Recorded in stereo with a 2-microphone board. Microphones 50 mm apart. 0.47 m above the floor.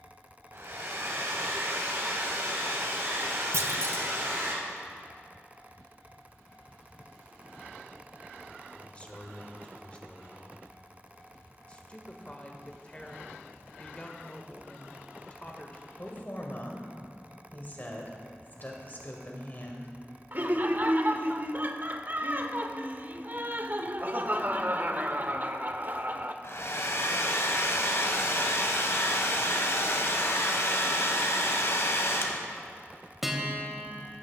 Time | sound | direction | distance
0.5 | a hair dryer | 65° right (ahead or behind) | 3 m
3.5 | a clunk | 70° right (ahead or behind) | 0.9 m
8.7 | a man speaking | 25° left (ahead or behind) | 1.6 m
11.7 | a woman speaking | 25° left (ahead or behind) | 1.3 m
16.0 | a woman speaking | 40° left (ahead or behind) | 2.5 m
20.3 | laughter | 40° right (ahead or behind) | 1.0 m
26.4 | a hair dryer | 65° left (ahead or behind) | 1.4 m
33.2 | a guitar | 5° right (ahead or behind) | 1.7 m